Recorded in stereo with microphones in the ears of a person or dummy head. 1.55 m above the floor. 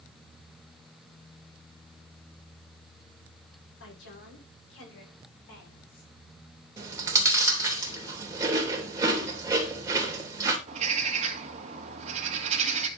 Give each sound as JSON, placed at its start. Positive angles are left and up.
{"t": 3.8, "sound": "a woman speaking", "side_deg": 80, "distance_m": 5.5}
{"t": 6.8, "sound": "chewing", "side_deg": -15, "distance_m": 2.5}
{"t": 10.7, "sound": "a bird", "side_deg": -45, "distance_m": 1.9}